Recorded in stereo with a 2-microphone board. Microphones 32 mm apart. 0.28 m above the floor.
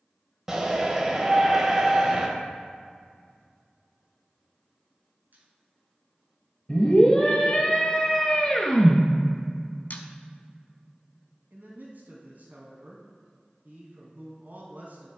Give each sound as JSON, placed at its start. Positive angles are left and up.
{"t": 0.5, "sound": "a shout", "side_deg": -15, "distance_m": 1.0}
{"t": 5.3, "sound": "a squeak", "side_deg": -65, "distance_m": 2.5}
{"t": 6.7, "sound": "a scream", "side_deg": 20, "distance_m": 0.9}
{"t": 9.9, "sound": "a squeak", "side_deg": 55, "distance_m": 0.8}
{"t": 11.5, "sound": "a man speaking", "side_deg": -60, "distance_m": 2.5}